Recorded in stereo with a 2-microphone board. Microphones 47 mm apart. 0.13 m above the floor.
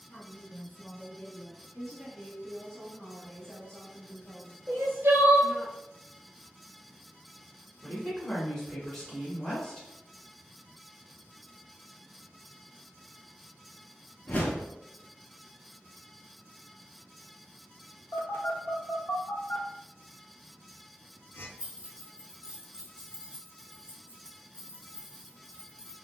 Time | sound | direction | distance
0.1 | a woman speaking | 15° left (ahead or behind) | 1.0 m
1.7 | a woman speaking | 20° left (ahead or behind) | 1.8 m
4.7 | crying | 55° right (ahead or behind) | 0.8 m
7.8 | a woman speaking | 15° left (ahead or behind) | 1.3 m
14.3 | a whoosh | 35° left (ahead or behind) | 0.6 m
18.1 | a phone buzzing | 65° left (ahead or behind) | 0.7 m
21.6 | keys jangling | 20° right (ahead or behind) | 1.3 m